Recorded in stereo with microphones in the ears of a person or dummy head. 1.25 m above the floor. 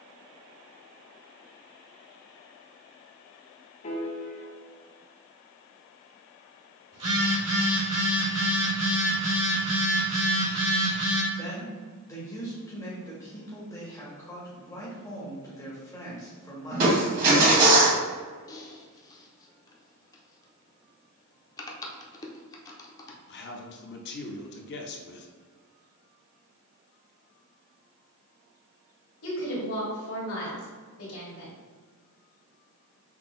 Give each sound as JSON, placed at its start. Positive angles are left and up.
{"t": 3.8, "sound": "a piano", "side_deg": 40, "distance_m": 0.9}
{"t": 6.9, "sound": "a phone buzzing", "side_deg": -40, "distance_m": 1.7}
{"t": 11.3, "sound": "a man speaking", "side_deg": 15, "distance_m": 1.6}
{"t": 16.7, "sound": "crushing", "side_deg": -40, "distance_m": 1.9}
{"t": 18.5, "sound": "typing on a keyboard", "side_deg": 15, "distance_m": 0.6}
{"t": 23.3, "sound": "a man speaking", "side_deg": 45, "distance_m": 0.7}
{"t": 29.2, "sound": "a woman speaking", "side_deg": 75, "distance_m": 1.9}